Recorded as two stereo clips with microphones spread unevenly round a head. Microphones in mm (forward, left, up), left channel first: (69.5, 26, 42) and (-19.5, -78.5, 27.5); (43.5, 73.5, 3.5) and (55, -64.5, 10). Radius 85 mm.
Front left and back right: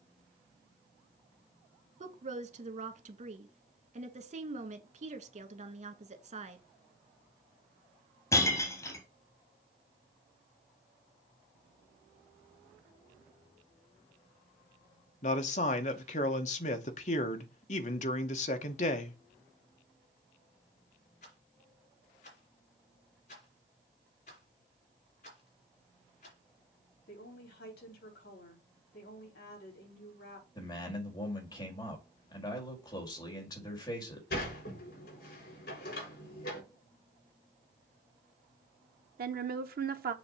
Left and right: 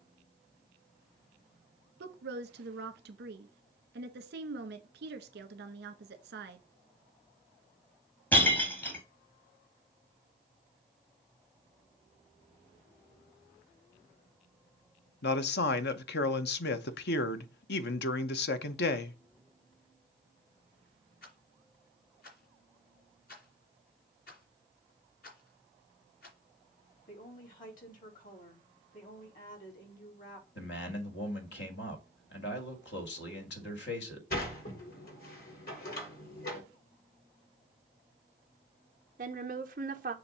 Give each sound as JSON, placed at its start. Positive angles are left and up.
{"t": 2.0, "sound": "a woman speaking", "azimuth_deg": -95, "distance_m": 1.3}
{"t": 8.3, "sound": "breaking glass", "azimuth_deg": 30, "distance_m": 1.3}
{"t": 15.2, "sound": "a man speaking", "azimuth_deg": 100, "distance_m": 0.7}
{"t": 21.2, "sound": "a rattle", "azimuth_deg": 95, "distance_m": 2.5}
{"t": 27.1, "sound": "a woman speaking", "azimuth_deg": 70, "distance_m": 3.5}
{"t": 30.6, "sound": "a man speaking", "azimuth_deg": 120, "distance_m": 1.9}
{"t": 34.3, "sound": "a sliding door", "azimuth_deg": 80, "distance_m": 3.5}
{"t": 39.2, "sound": "a woman speaking", "azimuth_deg": -130, "distance_m": 0.9}